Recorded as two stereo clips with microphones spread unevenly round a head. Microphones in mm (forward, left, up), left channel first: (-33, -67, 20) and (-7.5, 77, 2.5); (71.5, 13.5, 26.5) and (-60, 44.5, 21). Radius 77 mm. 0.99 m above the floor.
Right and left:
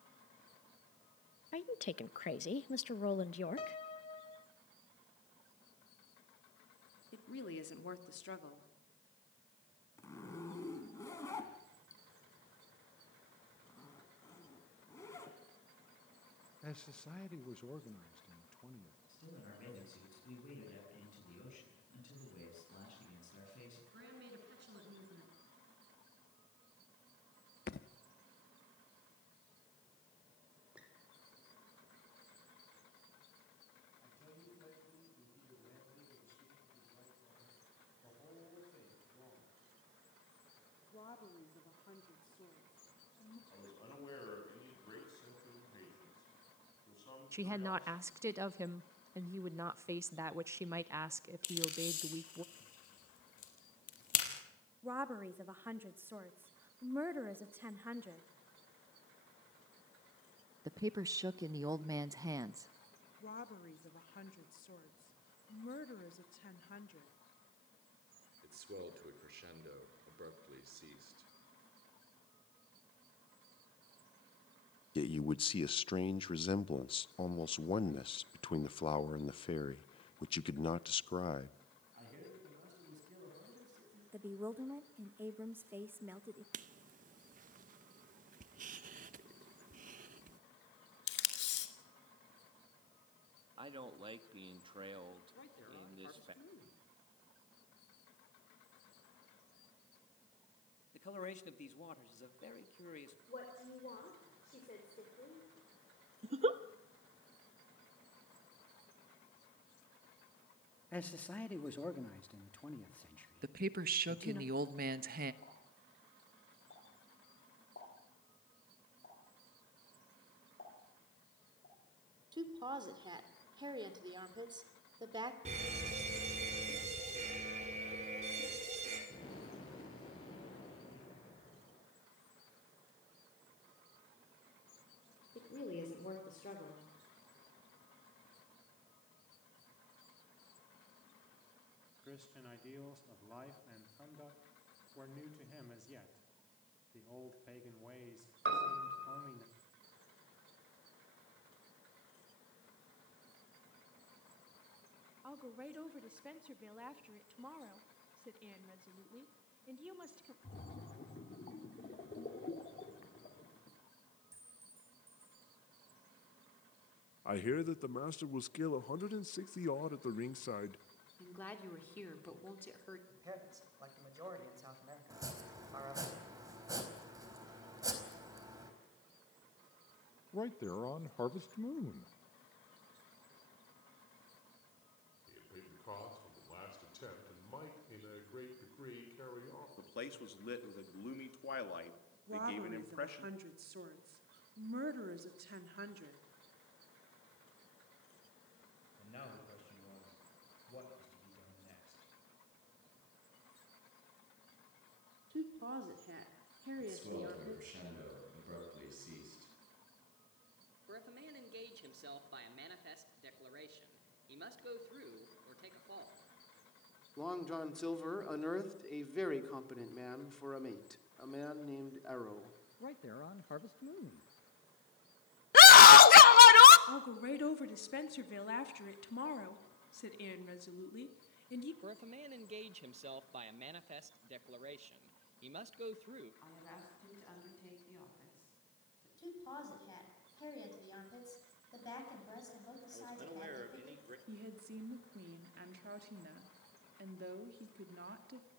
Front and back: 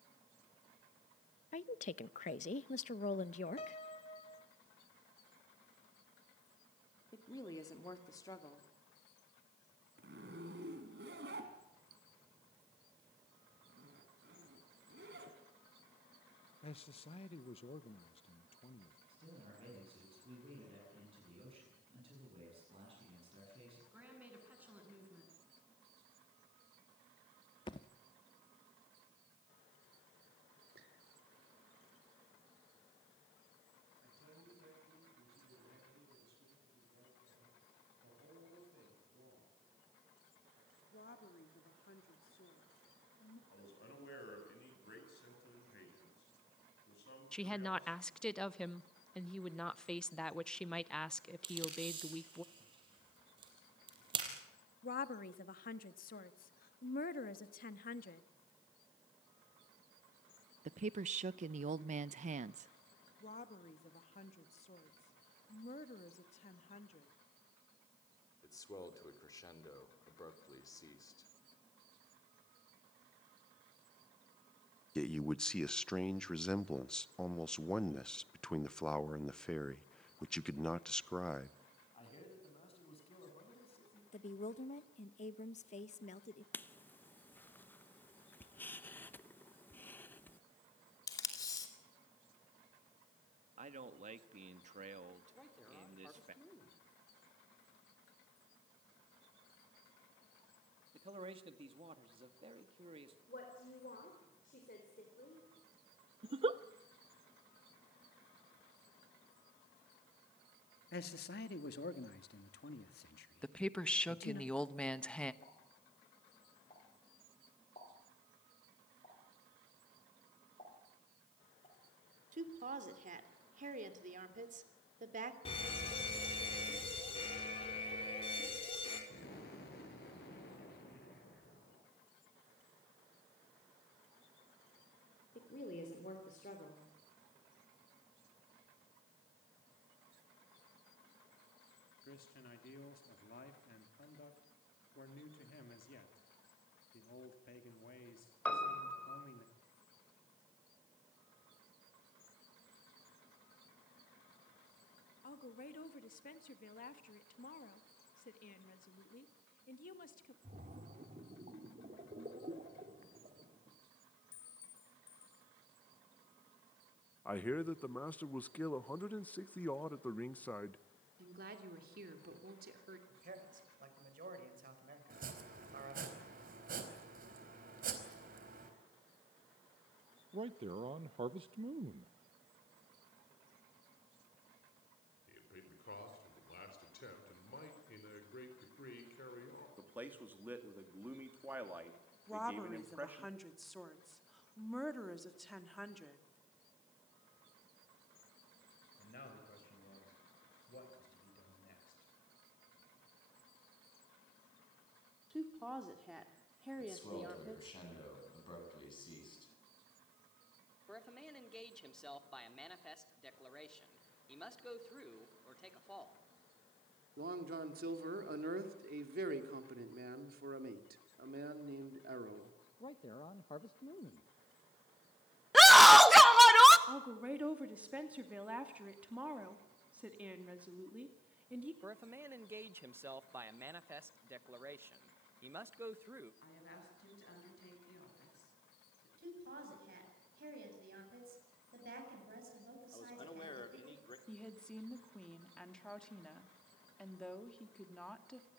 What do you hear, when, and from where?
1.5 s a woman speaking: 50° right, 0.6 m
3.6 s a piano: 55° right, 0.9 m
7.1 s a woman speaking: 80° right, 2.5 m
10.0 s a zipper: 170° right, 3 m
16.6 s a man speaking: 10° right, 1.0 m
19.1 s a man speaking: 135° right, 9 m
23.9 s a woman speaking: 90° left, 9 m
27.7 s a thud: 75° right, 0.7 m
30.8 s a squeak: 165° left, 3 m
34.0 s a man speaking: 175° right, 8.5 m
40.9 s a woman speaking: 35° right, 2 m
43.5 s a man speaking: 35° right, 8 m
47.3 s a woman speaking: 70° left, 0.8 m
51.4 s tape being pulled: 130° right, 4.5 m
54.8 s a woman speaking: 5° left, 1.4 m
60.6 s a woman speaking: 140° left, 0.5 m
63.2 s a woman speaking: 60° right, 1.5 m
68.4 s a man speaking: 50° left, 2.5 m
75.0 s a man speaking: 95° right, 0.6 m
81.9 s a man speaking: 35° left, 6.5 m
84.1 s a woman speaking: 10° left, 1.3 m
86.5 s writing: 65° left, 0.8 m
91.1 s tape being pulled: 80° right, 2.5 m
93.6 s a man speaking: 135° left, 1.4 m
95.3 s a man speaking: 105° right, 3 m
100.9 s a man speaking: 140° right, 1.9 m
103.3 s a woman speaking: 50° right, 4.5 m
106.2 s a giggle: 125° left, 0.9 m
110.9 s a man speaking: 20° right, 1.5 m
113.4 s a woman speaking: 70° left, 1.1 m
115.4 s a pop: 65° right, 9 m
122.3 s a woman speaking: 140° left, 3 m
125.5 s a fire alarm: 35° left, 5 m
129.1 s an explosion: 35° right, 8.5 m
135.3 s a woman speaking: 55° right, 3 m
142.0 s a man speaking: 5° right, 2.5 m
148.4 s a piano: 65° left, 4.5 m
155.2 s a woman speaking: straight ahead, 1.9 m
160.4 s a splash: 145° right, 2.5 m
164.3 s a clink: 5° left, 3.5 m
167.2 s a man speaking: 90° right, 0.7 m
171.2 s a woman speaking: straight behind, 3 m
173.1 s a man speaking: 145° left, 5.5 m
175.1 s chopping: 150° left, 4.5 m
180.3 s a man speaking: 170° right, 0.6 m
185.3 s a man speaking: 35° right, 4 m
189.8 s a man speaking: 115° right, 2.5 m
192.3 s a woman speaking: 75° left, 2.5 m
199.0 s a man speaking: 45° right, 4.5 m
205.3 s a woman speaking: 80° left, 2 m
206.8 s a man speaking: 40° left, 9 m
210.9 s a man speaking: 75° left, 2.5 m
217.2 s a man speaking: 175° left, 2.5 m
222.8 s a man speaking: 70° right, 0.7 m
225.5 s a scream: 105° right, 1.3 m
226.9 s a woman speaking: 115° right, 2.5 m
231.8 s a man speaking: 100° left, 1.0 m
236.4 s a woman speaking: 20° right, 8 m
239.2 s a woman speaking: 165° right, 8.5 m
242.9 s a man speaking: 40° left, 3 m
244.3 s a woman speaking: 70° left, 2.5 m